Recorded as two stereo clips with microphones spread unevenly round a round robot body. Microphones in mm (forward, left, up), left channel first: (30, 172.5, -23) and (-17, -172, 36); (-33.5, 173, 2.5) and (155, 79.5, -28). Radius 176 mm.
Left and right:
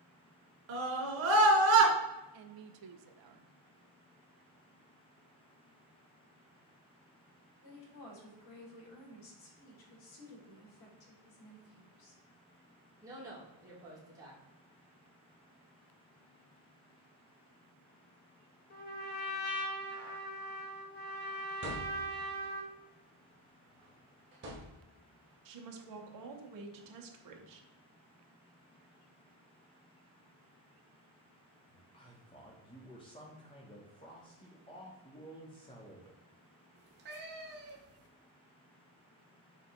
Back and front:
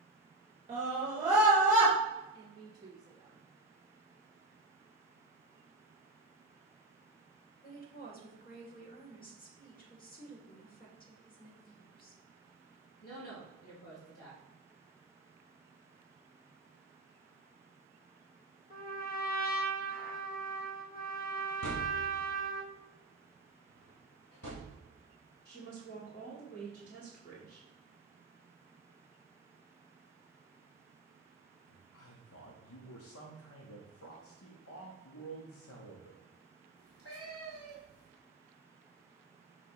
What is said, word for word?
Oh, oh, oh. And me too, Saddam. Then it was with a gravely earnest speech which suitably affected his nephews. No, no, interposed the doctor. She must walk all the way to Testbridge. I thought you were some kind of frosty off-world celibate.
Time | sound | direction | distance
0.7 | a scream | 105° right | 2.5 m
2.3 | a woman speaking | 90° right | 0.7 m
7.6 | a woman speaking | 105° left | 2.5 m
13.0 | a woman speaking | straight behind | 3 m
18.7 | a trumpet | 115° left | 1.2 m
21.6 | a thud | 160° right | 2 m
25.4 | a woman speaking | 135° right | 1.2 m
31.7 | a man speaking | 155° left | 0.9 m
36.8 | a cat meowing | 160° right | 1.2 m